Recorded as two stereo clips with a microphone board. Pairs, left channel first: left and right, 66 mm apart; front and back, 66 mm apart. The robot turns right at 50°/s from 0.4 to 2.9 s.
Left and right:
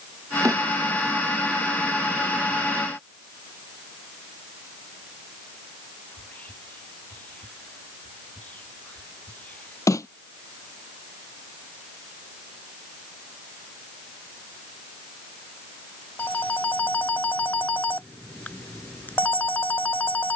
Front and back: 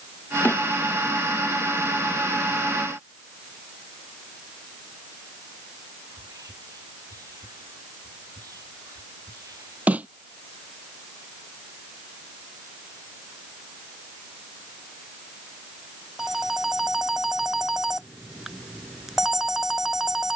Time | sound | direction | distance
0.5 | a snare drum | 60° right | ?
6.1 | whispering | 155° left | ?
9.9 | a snare drum | 115° left | ?
16.2 | a phone ringing | 100° left | ?